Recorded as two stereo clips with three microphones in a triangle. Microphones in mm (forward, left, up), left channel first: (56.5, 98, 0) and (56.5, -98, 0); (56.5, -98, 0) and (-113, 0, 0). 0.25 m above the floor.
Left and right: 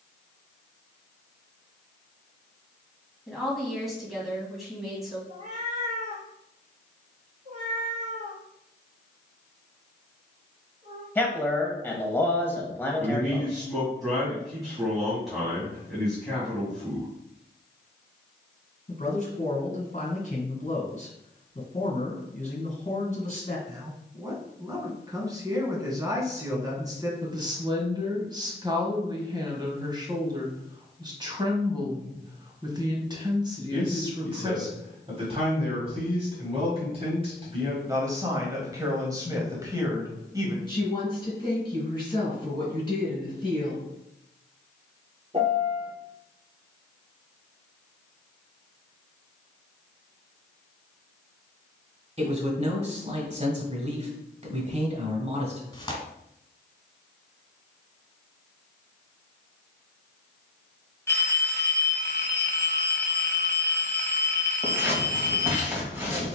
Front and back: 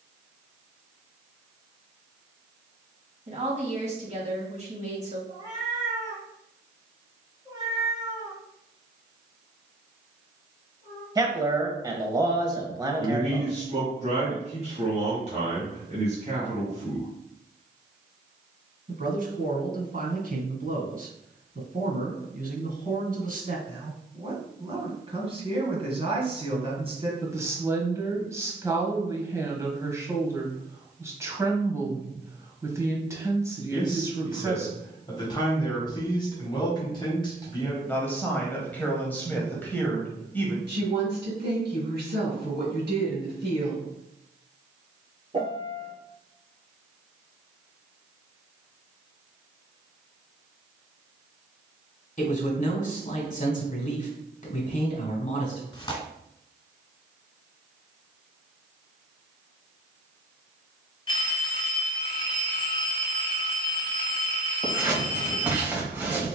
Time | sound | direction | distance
3.3 | a woman speaking | straight behind | 2 m
5.3 | a cat meowing | 140° right | 2.5 m
11.2 | a man speaking | 145° left | 0.9 m
13.0 | a man speaking | straight behind | 1.8 m
18.9 | a man speaking | 130° left | 1.9 m
23.7 | a man speaking | 155° right | 1.8 m
27.2 | a woman speaking | 145° right | 1.2 m
33.7 | a man speaking | 75° right | 1.6 m
37.9 | a man speaking | 85° right | 1.1 m
40.7 | a woman speaking | 150° left | 2.5 m
45.3 | a piano | 150° right | 1.4 m
52.2 | a man speaking | 55° right | 1.4 m
55.7 | tearing paper | 30° left | 1.5 m
61.1 | a phone ringing | 20° left | 0.8 m
64.6 | scissors | 150° right | 1.5 m